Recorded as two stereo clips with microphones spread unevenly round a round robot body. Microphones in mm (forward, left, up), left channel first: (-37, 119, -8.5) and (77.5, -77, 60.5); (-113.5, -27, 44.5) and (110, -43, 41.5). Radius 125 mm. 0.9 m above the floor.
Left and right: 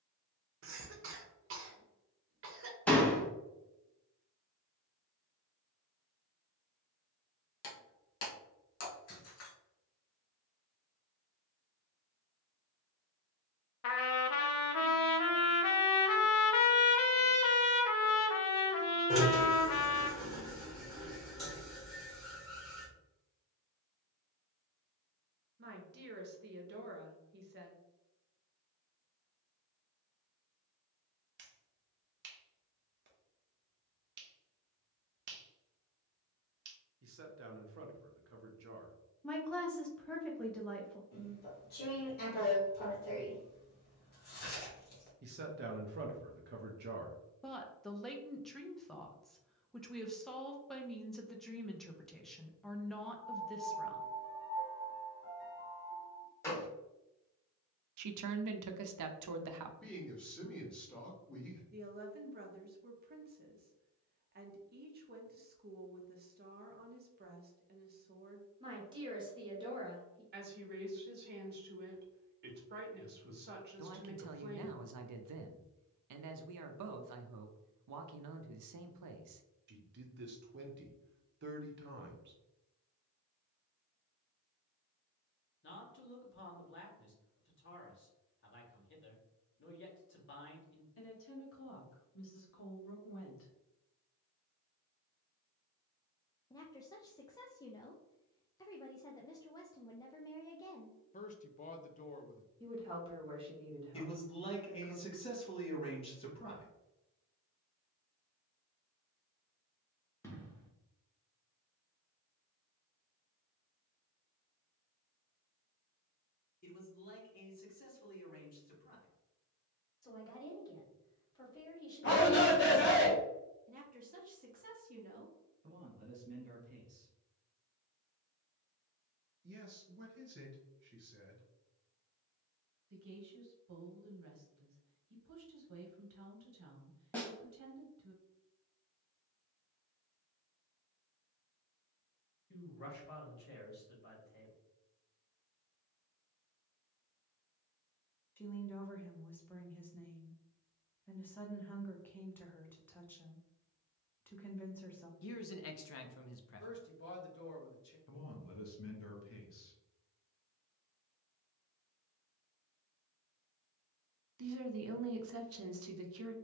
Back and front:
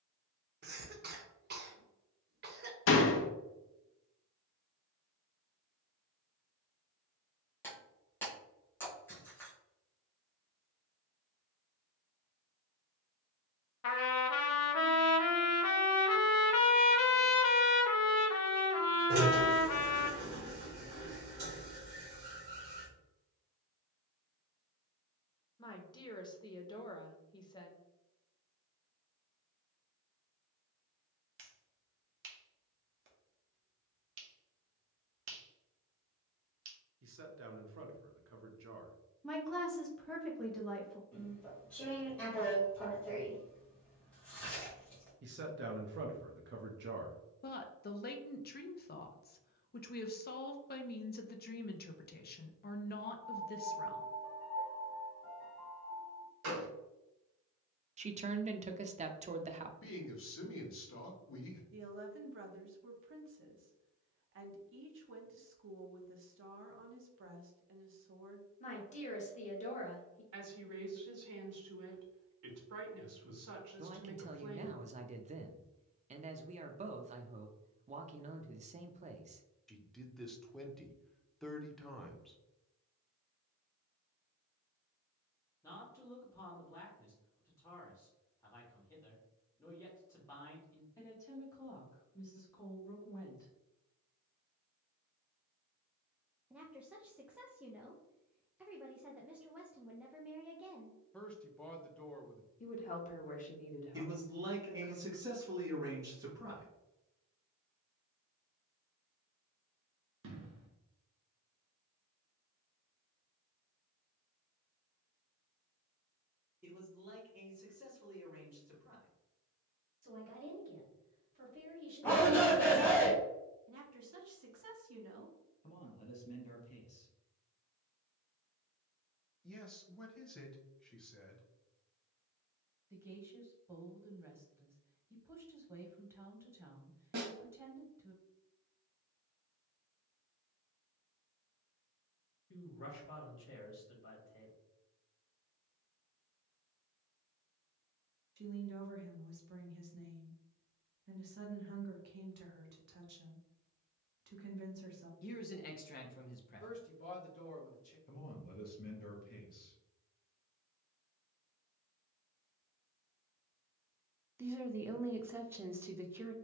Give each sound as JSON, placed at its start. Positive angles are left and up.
{"t": 0.6, "sound": "a cough", "azimuth_deg": -25, "distance_m": 1.1}
{"t": 2.9, "sound": "a door slam", "azimuth_deg": -165, "distance_m": 0.7}
{"t": 7.6, "sound": "breaking glass", "azimuth_deg": 95, "distance_m": 1.3}
{"t": 13.8, "sound": "a trumpet", "azimuth_deg": 150, "distance_m": 0.6}
{"t": 19.1, "sound": "a drill", "azimuth_deg": 35, "distance_m": 1.7}
{"t": 25.6, "sound": "a woman speaking", "azimuth_deg": -115, "distance_m": 0.8}
{"t": 31.4, "sound": "a finger snap", "azimuth_deg": -15, "distance_m": 0.9}
{"t": 37.0, "sound": "a man speaking", "azimuth_deg": -25, "distance_m": 0.9}
{"t": 39.2, "sound": "a woman speaking", "azimuth_deg": 90, "distance_m": 0.6}
{"t": 41.1, "sound": "chewing", "azimuth_deg": 90, "distance_m": 1.5}
{"t": 45.2, "sound": "a man speaking", "azimuth_deg": -10, "distance_m": 0.7}
{"t": 47.4, "sound": "a woman speaking", "azimuth_deg": -175, "distance_m": 0.6}
{"t": 53.2, "sound": "a piano", "azimuth_deg": 95, "distance_m": 1.1}
{"t": 56.4, "sound": "a gunshot", "azimuth_deg": 35, "distance_m": 1.6}
{"t": 58.0, "sound": "a woman speaking", "azimuth_deg": -60, "distance_m": 0.6}
{"t": 59.8, "sound": "a man speaking", "azimuth_deg": -160, "distance_m": 1.1}
{"t": 61.7, "sound": "a woman speaking", "azimuth_deg": -5, "distance_m": 1.0}
{"t": 68.6, "sound": "a woman speaking", "azimuth_deg": -140, "distance_m": 1.1}
{"t": 70.3, "sound": "a woman speaking", "azimuth_deg": -10, "distance_m": 1.5}
{"t": 73.8, "sound": "a man speaking", "azimuth_deg": -60, "distance_m": 0.6}
{"t": 79.7, "sound": "a man speaking", "azimuth_deg": -95, "distance_m": 0.8}
{"t": 85.6, "sound": "a man speaking", "azimuth_deg": 100, "distance_m": 1.7}
{"t": 91.0, "sound": "a woman speaking", "azimuth_deg": 100, "distance_m": 1.5}
{"t": 96.5, "sound": "a woman speaking", "azimuth_deg": 80, "distance_m": 0.5}
{"t": 101.1, "sound": "a man speaking", "azimuth_deg": 90, "distance_m": 0.6}
{"t": 102.6, "sound": "a woman speaking", "azimuth_deg": -135, "distance_m": 0.9}
{"t": 103.9, "sound": "a man speaking", "azimuth_deg": 70, "distance_m": 1.8}
{"t": 110.2, "sound": "an explosion", "azimuth_deg": 35, "distance_m": 1.1}
{"t": 116.6, "sound": "a man speaking", "azimuth_deg": 75, "distance_m": 1.9}
{"t": 120.0, "sound": "a woman speaking", "azimuth_deg": 50, "distance_m": 1.9}
{"t": 122.0, "sound": "a shout", "azimuth_deg": 95, "distance_m": 1.3}
{"t": 123.7, "sound": "a woman speaking", "azimuth_deg": 0, "distance_m": 1.3}
{"t": 125.6, "sound": "a man speaking", "azimuth_deg": -125, "distance_m": 1.2}
{"t": 129.4, "sound": "a man speaking", "azimuth_deg": -100, "distance_m": 1.2}
{"t": 132.9, "sound": "a woman speaking", "azimuth_deg": -80, "distance_m": 1.1}
{"t": 137.1, "sound": "a snare drum", "azimuth_deg": 20, "distance_m": 0.9}
{"t": 142.5, "sound": "a man speaking", "azimuth_deg": 150, "distance_m": 1.5}
{"t": 148.4, "sound": "a woman speaking", "azimuth_deg": 40, "distance_m": 0.9}
{"t": 155.2, "sound": "a man speaking", "azimuth_deg": 125, "distance_m": 0.7}
{"t": 156.6, "sound": "a man speaking", "azimuth_deg": 120, "distance_m": 1.2}
{"t": 158.1, "sound": "a man speaking", "azimuth_deg": 125, "distance_m": 1.1}
{"t": 164.4, "sound": "a woman speaking", "azimuth_deg": -80, "distance_m": 0.7}